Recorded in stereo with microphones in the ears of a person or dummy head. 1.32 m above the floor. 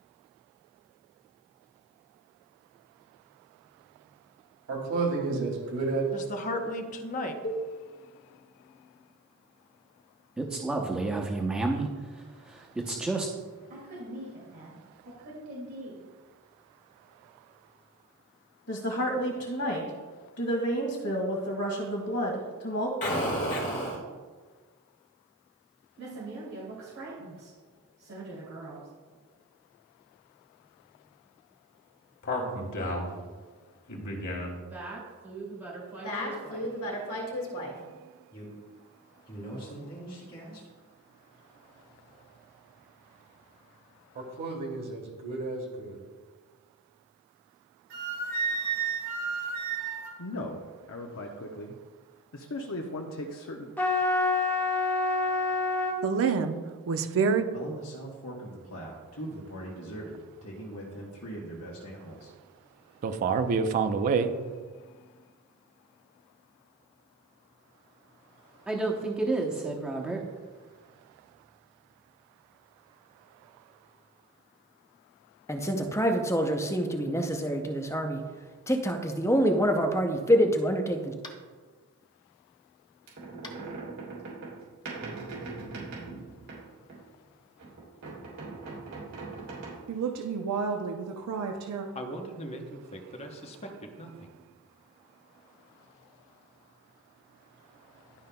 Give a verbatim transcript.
Our clothing is as good as the heart leap tonight. It's lovely of you, Mammy. It's just... I couldn't eat it, Dad. I couldn't indeed. Does the heart leap tonight? Do the veins fill with the rush of the blood, tumult? Miss Amelia looks frightened. So do the girls. Park down. He began. Back flew the butterfly Back to his flew wife. the butterfly to his wife. You, you know something? She gasped. Our clothing is as good as good. No, I replied quickly, especially if one takes certain... The lamb was very... Along the south fork of the Platte, two of the party deserted, taking with them three of their best animals. So far, we have found a way. I don't think it is, said Robert. And since a private soldier seems to be necessary to this army, TikTok is the only one of our party fitted to undertake the... He looked at me wildly with a cry of terror. I wanted to make him think that I suspected nothing.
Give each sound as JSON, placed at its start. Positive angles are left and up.
{"t": 4.7, "sound": "a man speaking", "side_deg": -85, "distance_m": 2.5}
{"t": 6.1, "sound": "a woman speaking", "side_deg": 40, "distance_m": 0.7}
{"t": 7.4, "sound": "a cowbell", "side_deg": 45, "distance_m": 1.1}
{"t": 10.4, "sound": "a man speaking", "side_deg": 0, "distance_m": 0.7}
{"t": 13.7, "sound": "a woman speaking", "side_deg": -45, "distance_m": 2.0}
{"t": 18.7, "sound": "a woman speaking", "side_deg": 70, "distance_m": 1.6}
{"t": 23.0, "sound": "an explosion", "side_deg": 40, "distance_m": 1.5}
{"t": 26.0, "sound": "a woman speaking", "side_deg": -65, "distance_m": 3.0}
{"t": 32.2, "sound": "a man speaking", "side_deg": 55, "distance_m": 1.4}
{"t": 34.7, "sound": "a woman speaking", "side_deg": -10, "distance_m": 2.5}
{"t": 36.0, "sound": "a woman speaking", "side_deg": 70, "distance_m": 1.4}
{"t": 38.3, "sound": "a man speaking", "side_deg": 25, "distance_m": 2.5}
{"t": 44.1, "sound": "a man speaking", "side_deg": -45, "distance_m": 1.2}
{"t": 47.9, "sound": "a flute", "side_deg": -55, "distance_m": 1.9}
{"t": 50.2, "sound": "a man speaking", "side_deg": 60, "distance_m": 0.6}
{"t": 53.8, "sound": "a trumpet", "side_deg": 10, "distance_m": 0.7}
{"t": 56.0, "sound": "a woman speaking", "side_deg": -65, "distance_m": 0.6}
{"t": 57.5, "sound": "a man speaking", "side_deg": 75, "distance_m": 1.1}
{"t": 63.0, "sound": "a man speaking", "side_deg": -45, "distance_m": 0.6}
{"t": 68.7, "sound": "a woman speaking", "side_deg": -5, "distance_m": 0.8}
{"t": 75.5, "sound": "a man speaking", "side_deg": 15, "distance_m": 0.5}
{"t": 81.2, "sound": "tapping", "side_deg": 20, "distance_m": 0.9}
{"t": 83.1, "sound": "a squeak", "side_deg": -70, "distance_m": 3.0}
{"t": 89.9, "sound": "a woman speaking", "side_deg": -80, "distance_m": 0.6}
{"t": 92.0, "sound": "a man speaking", "side_deg": 30, "distance_m": 0.9}